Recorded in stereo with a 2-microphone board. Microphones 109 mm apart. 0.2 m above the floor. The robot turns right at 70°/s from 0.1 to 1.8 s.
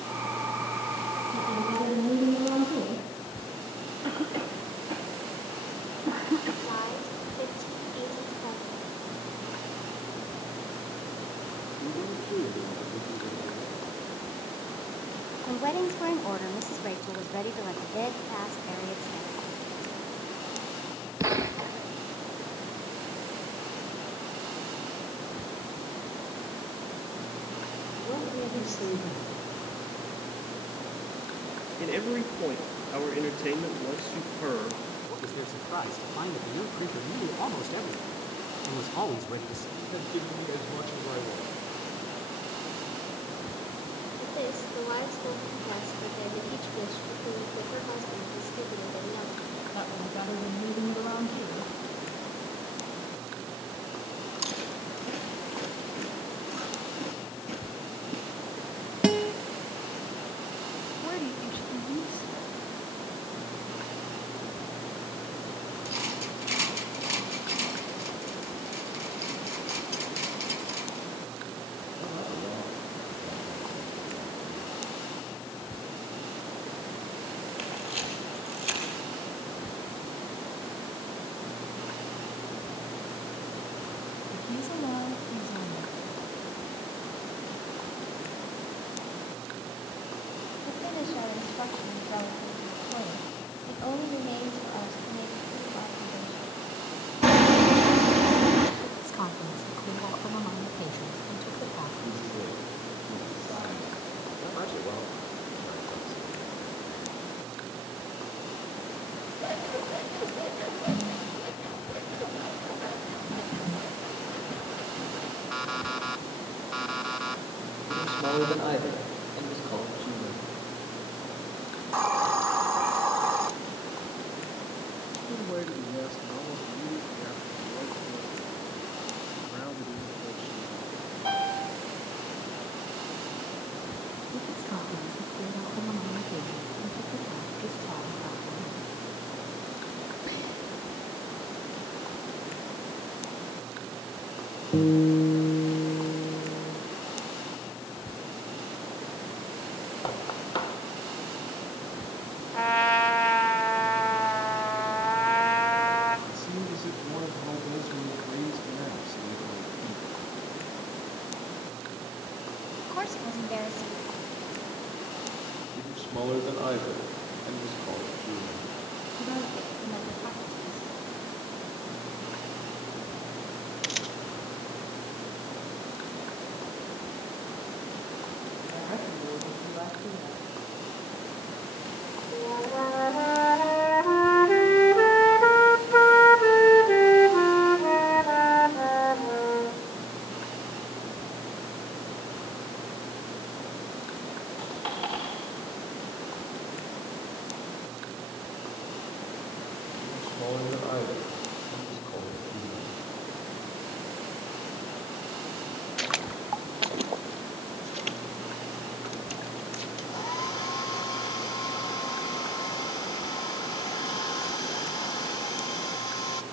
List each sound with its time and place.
1.3 s a woman speaking: 90° right, 6.5 m; by 3.0 s 60° right, 6.5 m
4.0 s a cough: 45° right (ahead or behind), 2 m
6.6 s a woman speaking: 35° left (ahead or behind), 2.5 m
11.8 s a man speaking: 20° left (ahead or behind), 4.5 m
15.5 s a woman speaking: 20° left (ahead or behind), 1.0 m
21.2 s a gunshot: 30° right (ahead or behind), 0.8 m
28.0 s a woman speaking: 30° left (ahead or behind), 7 m
31.8 s a man speaking: 10° right (ahead or behind), 3 m
35.1 s a man speaking: 35° left (ahead or behind), 1.8 m
39.8 s a man speaking: 35° left (ahead or behind), 1.9 m
44.2 s a woman speaking: 40° left (ahead or behind), 2.5 m
49.7 s a woman speaking: 45° left (ahead or behind), 2 m
54.4 s chewing: 75° right (ahead or behind), 3.5 m
59.0 s a guitar: 10° right (ahead or behind), 1.4 m
61.0 s a woman speaking: 15° left (ahead or behind), 1.4 m
65.8 s a rattle: 30° right (ahead or behind), 1.8 m
72.0 s a man speaking: 50° right (ahead or behind), 4.5 m
77.6 s a camera shutter: 80° right, 6 m
84.3 s a woman speaking: 50° left (ahead or behind), 2.5 m
90.7 s a woman speaking: 40° left (ahead or behind), 2 m
97.2 s hammering: 85° right, 3 m
98.8 s a woman speaking: 35° left (ahead or behind), 1.7 m
102.0 s a man speaking: 40° right (ahead or behind), 8 m
104.4 s a man speaking: 35° left (ahead or behind), 3 m
109.4 s scissors: 15° right (ahead or behind), 4 m
115.5 s an alarm clock: 5° right (ahead or behind), 1.2 m
117.9 s a man speaking: 55° right (ahead or behind), 7.5 m
121.8 s a hiss: 20° right (ahead or behind), 1.4 m
125.1 s a man speaking: 5° left (ahead or behind), 2.5 m
131.2 s a piano: 55° right (ahead or behind), 6 m
134.3 s a woman speaking: 20° right (ahead or behind), 5 m
140.3 s whispering: 35° right (ahead or behind), 1.9 m
144.7 s a guitar: 35° left (ahead or behind), 3.5 m
150.1 s knocking: 40° left (ahead or behind), 1.5 m
152.5 s a trumpet: 15° left (ahead or behind), 1.6 m
156.3 s a man speaking: 55° right (ahead or behind), 4 m
162.8 s a woman speaking: centre (ahead or behind), 1.5 m
165.8 s a man speaking: 80° right, 6.5 m
169.2 s a woman speaking: 20° left (ahead or behind), 4.5 m
173.8 s a camera shutter: centre (ahead or behind), 1.0 m
178.7 s a woman speaking: 50° right (ahead or behind), 8 m
182.3 s a flute: 15° left (ahead or behind), 1.6 m
194.6 s a dropped coin: 55° right (ahead or behind), 8 m
200.0 s a man speaking: 40° left (ahead or behind), 9.5 m
206.0 s footsteps: 5° left (ahead or behind), 0.7 m; by 209.9 s 75° right (ahead or behind), 3 m
210.0 s a hair dryer: 35° left (ahead or behind), 1.7 m